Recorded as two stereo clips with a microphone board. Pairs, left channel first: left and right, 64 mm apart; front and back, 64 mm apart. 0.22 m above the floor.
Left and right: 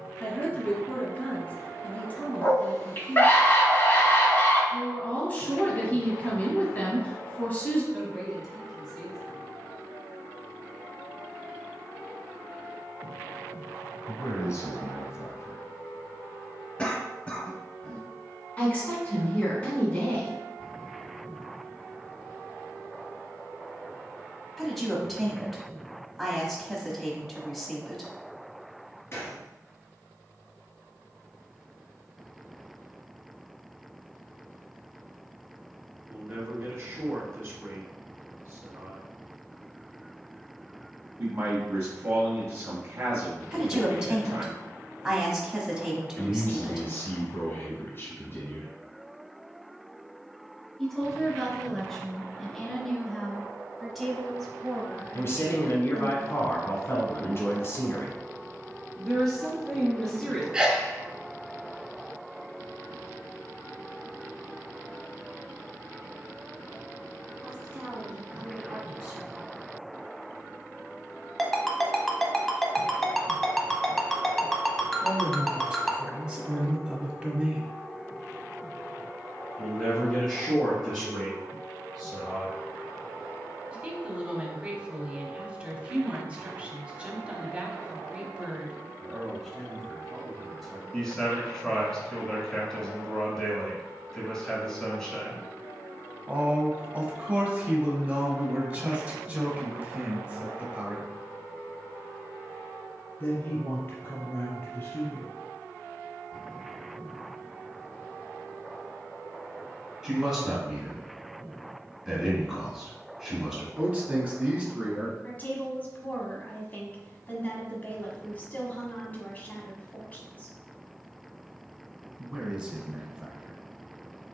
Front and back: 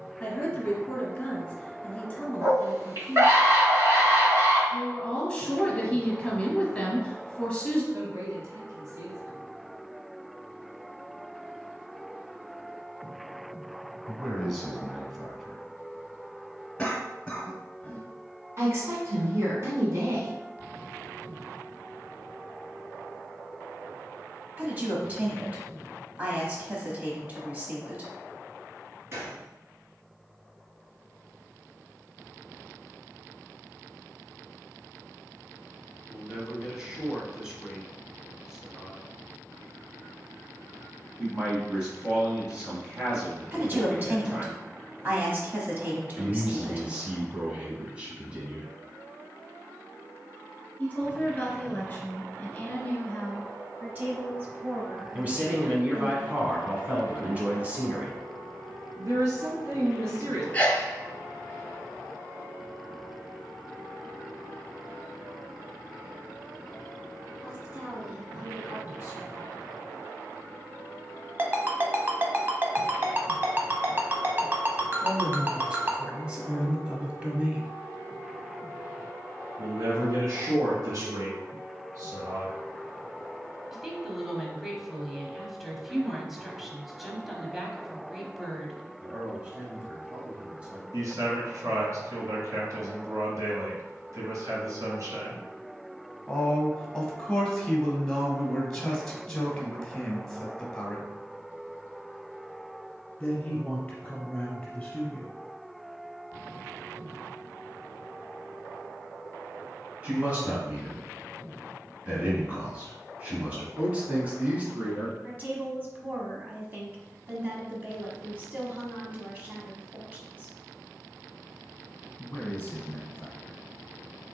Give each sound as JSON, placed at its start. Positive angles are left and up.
{"t": 0.2, "sound": "a woman speaking", "azimuth_deg": 55, "distance_m": 1.3}
{"t": 2.4, "sound": "a scream", "azimuth_deg": 145, "distance_m": 2.5}
{"t": 4.7, "sound": "a woman speaking", "azimuth_deg": 55, "distance_m": 1.3}
{"t": 7.9, "sound": "a man speaking", "azimuth_deg": 180, "distance_m": 1.7}
{"t": 14.1, "sound": "a man speaking", "azimuth_deg": 90, "distance_m": 1.5}
{"t": 16.8, "sound": "a cough", "azimuth_deg": 50, "distance_m": 1.5}
{"t": 18.6, "sound": "a woman speaking", "azimuth_deg": 150, "distance_m": 2.0}
{"t": 24.6, "sound": "a woman speaking", "azimuth_deg": -175, "distance_m": 1.1}
{"t": 29.1, "sound": "a gunshot", "azimuth_deg": 135, "distance_m": 1.6}
{"t": 36.1, "sound": "a man speaking", "azimuth_deg": -105, "distance_m": 1.4}
{"t": 41.2, "sound": "a man speaking", "azimuth_deg": -120, "distance_m": 1.5}
{"t": 43.5, "sound": "a woman speaking", "azimuth_deg": -160, "distance_m": 1.2}
{"t": 46.2, "sound": "a man speaking", "azimuth_deg": 115, "distance_m": 1.3}
{"t": 50.8, "sound": "a woman speaking", "azimuth_deg": 15, "distance_m": 1.4}
{"t": 53.8, "sound": "a woman speaking", "azimuth_deg": -175, "distance_m": 1.2}
{"t": 55.1, "sound": "a man speaking", "azimuth_deg": 120, "distance_m": 1.5}
{"t": 59.0, "sound": "a woman speaking", "azimuth_deg": 175, "distance_m": 2.0}
{"t": 60.5, "sound": "a sneeze", "azimuth_deg": -30, "distance_m": 1.0}
{"t": 67.4, "sound": "a woman speaking", "azimuth_deg": -145, "distance_m": 2.5}
{"t": 71.4, "sound": "a ringtone", "azimuth_deg": 175, "distance_m": 0.8}
{"t": 75.0, "sound": "a man speaking", "azimuth_deg": -135, "distance_m": 1.0}
{"t": 79.6, "sound": "a man speaking", "azimuth_deg": 165, "distance_m": 1.8}
{"t": 83.7, "sound": "a woman speaking", "azimuth_deg": -95, "distance_m": 1.0}
{"t": 89.0, "sound": "a man speaking", "azimuth_deg": 175, "distance_m": 1.4}
{"t": 90.9, "sound": "a man speaking", "azimuth_deg": 175, "distance_m": 2.0}
{"t": 96.3, "sound": "a man speaking", "azimuth_deg": -70, "distance_m": 1.4}
{"t": 103.2, "sound": "a man speaking", "azimuth_deg": 65, "distance_m": 1.2}
{"t": 110.0, "sound": "a man speaking", "azimuth_deg": -160, "distance_m": 1.6}
{"t": 113.8, "sound": "a man speaking", "azimuth_deg": -135, "distance_m": 1.3}
{"t": 115.2, "sound": "a woman speaking", "azimuth_deg": 135, "distance_m": 1.3}
{"t": 122.2, "sound": "a man speaking", "azimuth_deg": -30, "distance_m": 1.3}